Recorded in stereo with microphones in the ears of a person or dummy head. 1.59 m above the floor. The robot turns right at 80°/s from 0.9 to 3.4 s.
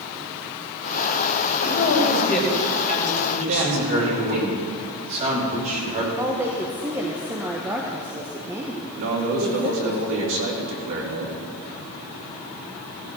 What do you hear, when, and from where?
1.6 s a woman speaking: 115° left, 5.5 m; by 4.4 s 100° right, 5.5 m
3.4 s a man speaking: 40° right (ahead or behind), 5 m
6.2 s a woman speaking: 10° right (ahead or behind), 1.3 m
9.0 s a man speaking: 70° right (ahead or behind), 4 m